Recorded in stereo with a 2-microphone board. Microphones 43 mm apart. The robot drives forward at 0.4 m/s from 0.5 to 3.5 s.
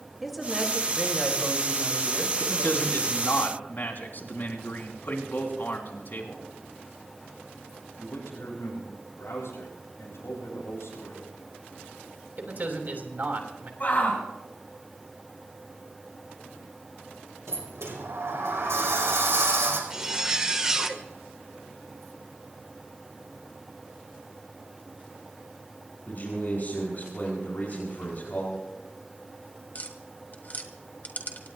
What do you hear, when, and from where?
0.2 s a woman speaking: 5° right (ahead or behind), 1.7 m; by 3.1 s centre (ahead or behind), 2.5 m
2.4 s a man speaking: 55° left (ahead or behind), 2.5 m; by 6.4 s 50° left (ahead or behind), 3 m
8.0 s a man speaking: 85° left, 10 m
12.4 s a man speaking: 40° right (ahead or behind), 2.5 m
13.8 s a shout: 40° left (ahead or behind), 7 m
17.5 s a sliding door: 85° right, 3.5 m
19.9 s a zipper: 15° right (ahead or behind), 1.1 m
26.1 s a man speaking: 45° left (ahead or behind), 4.5 m
29.8 s tapping: 40° left (ahead or behind), 1.6 m